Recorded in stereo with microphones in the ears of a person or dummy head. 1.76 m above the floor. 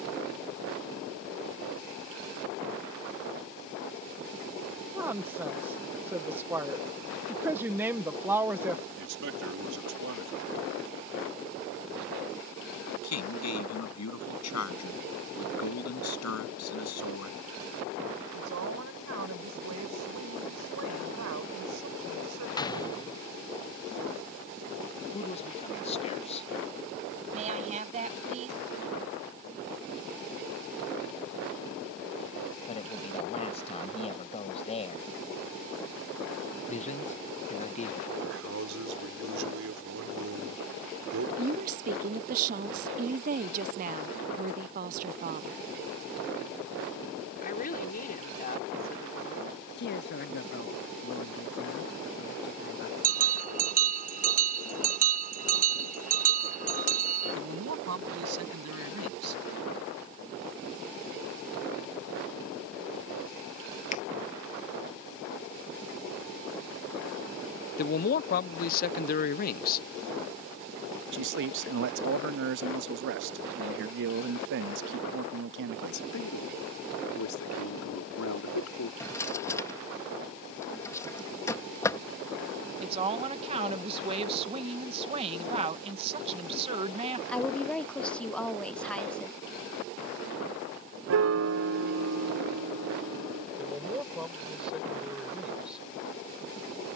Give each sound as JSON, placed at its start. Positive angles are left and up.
{"t": 5.0, "sound": "a woman speaking", "side_deg": -15}
{"t": 9.0, "sound": "a man speaking", "side_deg": -70}
{"t": 12.9, "sound": "a man speaking", "side_deg": 90}
{"t": 18.3, "sound": "a woman speaking", "side_deg": -80}
{"t": 22.6, "sound": "a gunshot", "side_deg": 20}
{"t": 25.1, "sound": "a man speaking", "side_deg": 30}
{"t": 27.3, "sound": "a woman speaking", "side_deg": -40}
{"t": 32.7, "sound": "a man speaking", "side_deg": 30}
{"t": 36.7, "sound": "a man speaking", "side_deg": 35}
{"t": 38.2, "sound": "a man speaking", "side_deg": -75}
{"t": 41.4, "sound": "a woman speaking", "side_deg": -45}
{"t": 47.4, "sound": "a woman speaking", "side_deg": 45}
{"t": 49.8, "sound": "a man speaking", "side_deg": 55}
{"t": 53.0, "sound": "a bell", "side_deg": -45}
{"t": 57.3, "sound": "a man speaking", "side_deg": -85}
{"t": 63.9, "sound": "a finger snap", "side_deg": 35}
{"t": 67.8, "sound": "a man speaking", "side_deg": 45}
{"t": 71.1, "sound": "a man speaking", "side_deg": -65}
{"t": 75.9, "sound": "a man speaking", "side_deg": 80}
{"t": 79.0, "sound": "a drawer", "side_deg": 10}
{"t": 82.8, "sound": "a woman speaking", "side_deg": -30}
{"t": 87.3, "sound": "a woman speaking", "side_deg": 5}
{"t": 91.1, "sound": "a piano", "side_deg": -75}
{"t": 93.6, "sound": "a man speaking", "side_deg": -5}